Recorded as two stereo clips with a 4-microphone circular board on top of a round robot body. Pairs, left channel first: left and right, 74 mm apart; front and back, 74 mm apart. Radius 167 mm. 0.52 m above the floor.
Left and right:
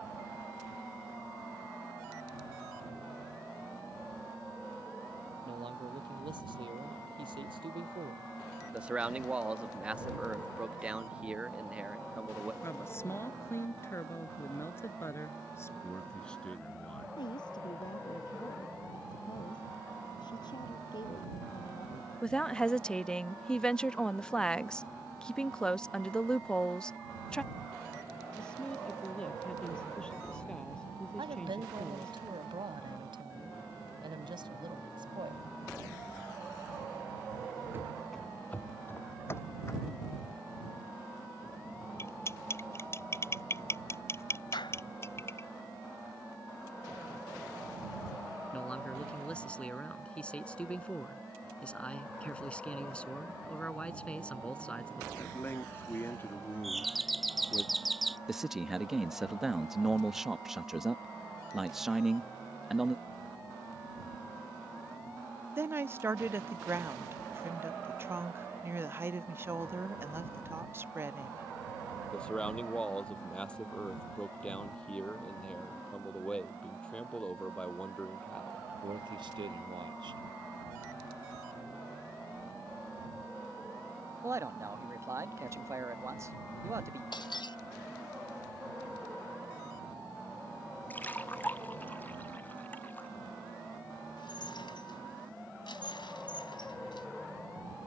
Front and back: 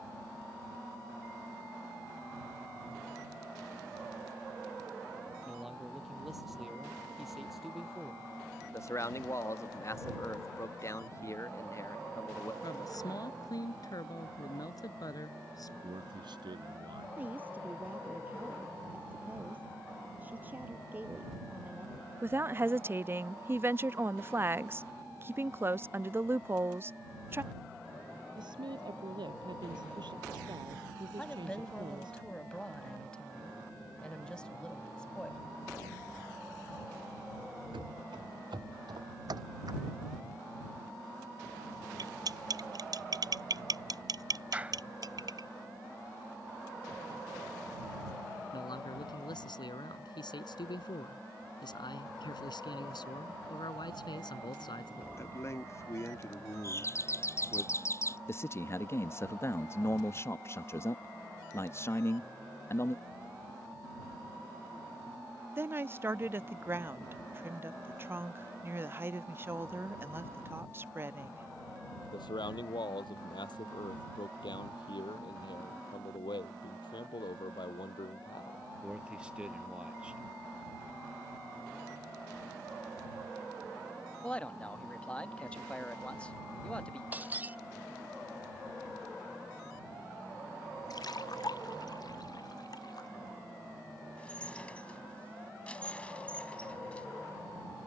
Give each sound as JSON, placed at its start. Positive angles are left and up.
{"t": 5.5, "sound": "a man speaking", "azimuth_deg": -95}
{"t": 8.7, "sound": "a man speaking", "azimuth_deg": -20}
{"t": 12.6, "sound": "a woman speaking", "azimuth_deg": 35}
{"t": 15.8, "sound": "a man speaking", "azimuth_deg": 170}
{"t": 17.2, "sound": "a woman speaking", "azimuth_deg": 115}
{"t": 22.2, "sound": "a woman speaking", "azimuth_deg": 160}
{"t": 28.4, "sound": "a woman speaking", "azimuth_deg": 170}
{"t": 31.2, "sound": "a woman speaking", "azimuth_deg": -80}
{"t": 37.7, "sound": "running footsteps", "azimuth_deg": -155}
{"t": 42.0, "sound": "cutlery clinking", "azimuth_deg": 150}
{"t": 44.5, "sound": "a clap", "azimuth_deg": 110}
{"t": 48.5, "sound": "a man speaking", "azimuth_deg": 15}
{"t": 55.2, "sound": "a man speaking", "azimuth_deg": 40}
{"t": 56.6, "sound": "a doorbell", "azimuth_deg": 0}
{"t": 58.3, "sound": "a man speaking", "azimuth_deg": -5}
{"t": 65.6, "sound": "a woman speaking", "azimuth_deg": -135}
{"t": 72.1, "sound": "a man speaking", "azimuth_deg": 15}
{"t": 78.8, "sound": "a man speaking", "azimuth_deg": -100}
{"t": 84.2, "sound": "a man speaking", "azimuth_deg": -65}
{"t": 87.1, "sound": "breaking glass", "azimuth_deg": 115}
{"t": 90.9, "sound": "a splash", "azimuth_deg": 25}
{"t": 94.2, "sound": "dishes clattering", "azimuth_deg": 75}